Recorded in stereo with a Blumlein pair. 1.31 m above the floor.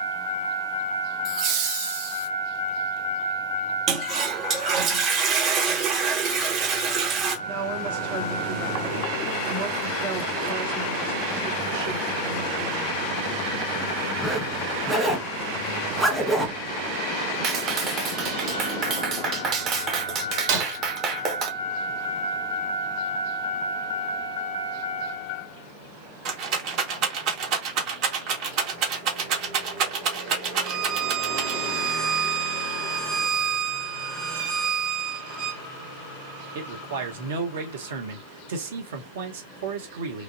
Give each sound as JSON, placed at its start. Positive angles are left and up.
{"t": 1.2, "sound": "laughter", "azimuth_deg": -30, "distance_m": 1.2}
{"t": 3.9, "sound": "a toilet flushing", "azimuth_deg": -30, "distance_m": 1.4}
{"t": 7.5, "sound": "a woman speaking", "azimuth_deg": -55, "distance_m": 1.3}
{"t": 14.2, "sound": "a zipper", "azimuth_deg": -5, "distance_m": 1.1}
{"t": 17.4, "sound": "a clap", "azimuth_deg": -30, "distance_m": 1.1}
{"t": 20.5, "sound": "breaking glass", "azimuth_deg": -45, "distance_m": 1.5}
{"t": 26.2, "sound": "a rattle", "azimuth_deg": -40, "distance_m": 1.3}
{"t": 30.6, "sound": "a violin", "azimuth_deg": -40, "distance_m": 0.6}
{"t": 36.5, "sound": "a man speaking", "azimuth_deg": -60, "distance_m": 1.0}